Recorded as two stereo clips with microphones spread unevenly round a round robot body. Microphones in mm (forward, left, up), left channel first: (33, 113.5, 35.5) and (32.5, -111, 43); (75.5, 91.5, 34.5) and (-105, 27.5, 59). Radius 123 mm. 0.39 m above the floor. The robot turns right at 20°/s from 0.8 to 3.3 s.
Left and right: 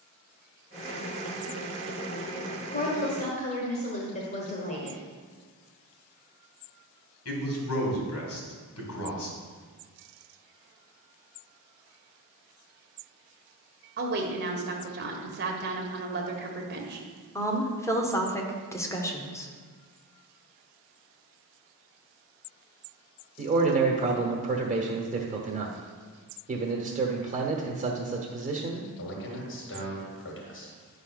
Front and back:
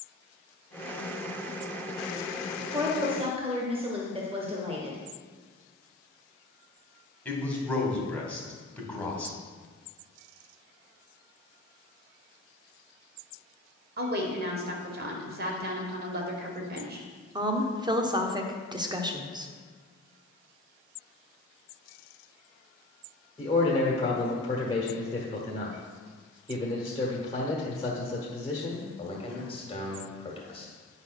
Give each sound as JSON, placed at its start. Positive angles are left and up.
{"t": 2.7, "sound": "a woman speaking", "azimuth_deg": 130, "distance_m": 1.2}
{"t": 7.2, "sound": "a man speaking", "azimuth_deg": 100, "distance_m": 2.5}
{"t": 14.0, "sound": "a woman speaking", "azimuth_deg": -125, "distance_m": 1.5}
{"t": 17.4, "sound": "a woman speaking", "azimuth_deg": 145, "distance_m": 1.1}
{"t": 23.4, "sound": "a man speaking", "azimuth_deg": -40, "distance_m": 1.2}
{"t": 29.0, "sound": "a man speaking", "azimuth_deg": 75, "distance_m": 2.0}